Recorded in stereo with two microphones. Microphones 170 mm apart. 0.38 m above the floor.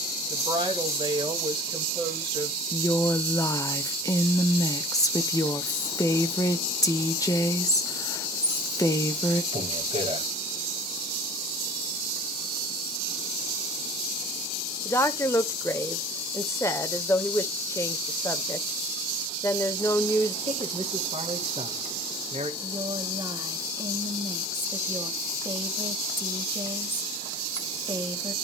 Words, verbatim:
The bridal veil was composed of... You're live in the mix with your favorite D J's favorite... Puñetera. The doctor looked grave and said, as though he wished to change the subject, then there's no news. I think it's Missus Farley's son. Mary. You're live in the mix with your favorite D J's favorite...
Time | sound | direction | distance
0.3 | a woman speaking | 30° right (ahead or behind) | 2 m
2.7 | a woman speaking | 20° left (ahead or behind) | 0.8 m
9.5 | a man speaking | 40° right (ahead or behind) | 2.5 m
14.8 | a woman speaking | 15° left (ahead or behind) | 0.9 m
20.4 | a man speaking | 40° right (ahead or behind) | 1.4 m
22.6 | a woman speaking | 30° right (ahead or behind) | 2.0 m